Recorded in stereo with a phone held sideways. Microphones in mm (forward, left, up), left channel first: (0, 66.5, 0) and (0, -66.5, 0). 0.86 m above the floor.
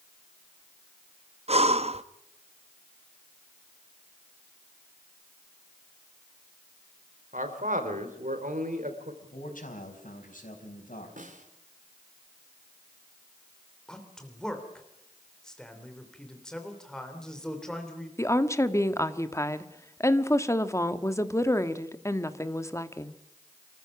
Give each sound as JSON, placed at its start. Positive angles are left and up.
{"t": 1.5, "sound": "breathing", "side_deg": -50, "distance_m": 0.8}
{"t": 7.3, "sound": "a man speaking", "side_deg": -80, "distance_m": 3.5}
{"t": 9.2, "sound": "a man speaking", "side_deg": 80, "distance_m": 4.5}
{"t": 11.2, "sound": "a snare drum", "side_deg": -70, "distance_m": 3.5}
{"t": 13.9, "sound": "a man speaking", "side_deg": 5, "distance_m": 3.5}
{"t": 18.2, "sound": "a woman speaking", "side_deg": 20, "distance_m": 1.3}